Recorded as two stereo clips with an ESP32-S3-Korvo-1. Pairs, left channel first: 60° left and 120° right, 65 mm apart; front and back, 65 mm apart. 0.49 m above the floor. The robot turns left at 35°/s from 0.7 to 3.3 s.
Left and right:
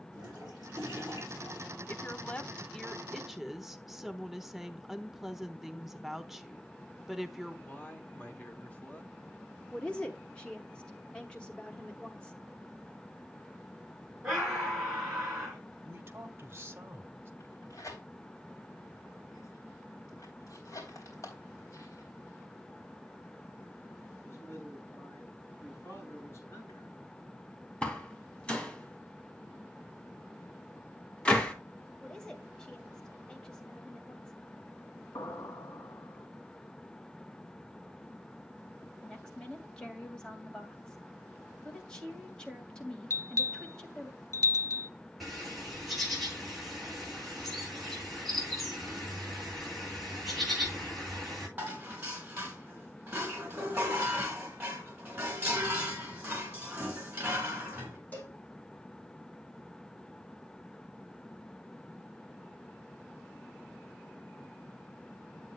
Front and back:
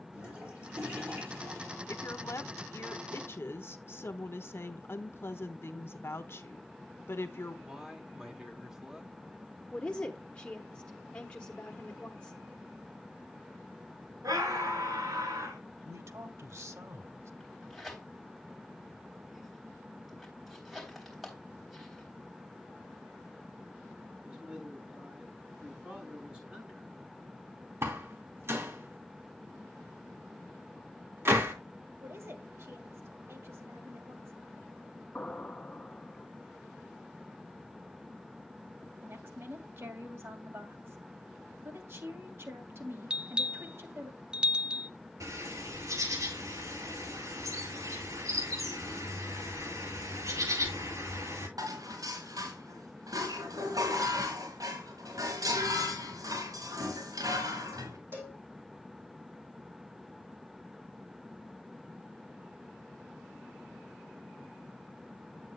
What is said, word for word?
If your left ear itches, someone is saying unpleasant things about you. But if your Why, my dear Ursula? What is it? She asked, anxious about him at once. We talked of sounds. What is it? She asked, anxious about him at once. The next minute, Jerry was on the box, with a cheery chirp to me and a twitch at the whip.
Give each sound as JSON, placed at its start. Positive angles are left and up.
{"t": 0.1, "sound": "a toilet flushing", "azimuth_deg": -110, "distance_m": 4.5}
{"t": 1.9, "sound": "a woman speaking", "azimuth_deg": 15, "distance_m": 1.0}
{"t": 7.7, "sound": "a man speaking", "azimuth_deg": 105, "distance_m": 1.6}
{"t": 9.7, "sound": "a woman speaking", "azimuth_deg": 20, "distance_m": 1.1}
{"t": 14.2, "sound": "a scream", "azimuth_deg": 160, "distance_m": 7.5}
{"t": 15.8, "sound": "a man speaking", "azimuth_deg": -165, "distance_m": 1.1}
{"t": 17.4, "sound": "tearing paper", "azimuth_deg": 90, "distance_m": 3.5}
{"t": 24.2, "sound": "a man speaking", "azimuth_deg": 105, "distance_m": 7.0}
{"t": 27.8, "sound": "a door slam", "azimuth_deg": 130, "distance_m": 2.5}
{"t": 32.0, "sound": "a woman speaking", "azimuth_deg": 135, "distance_m": 2.0}
{"t": 35.1, "sound": "an explosion", "azimuth_deg": 70, "distance_m": 1.0}
{"t": 39.0, "sound": "a woman speaking", "azimuth_deg": 135, "distance_m": 2.5}
{"t": 43.1, "sound": "a bell", "azimuth_deg": 105, "distance_m": 0.6}
{"t": 45.2, "sound": "a bird", "azimuth_deg": 150, "distance_m": 8.5}
{"t": 51.6, "sound": "dishes clattering", "azimuth_deg": 175, "distance_m": 4.0}
{"t": 58.1, "sound": "a cowbell", "azimuth_deg": 125, "distance_m": 4.5}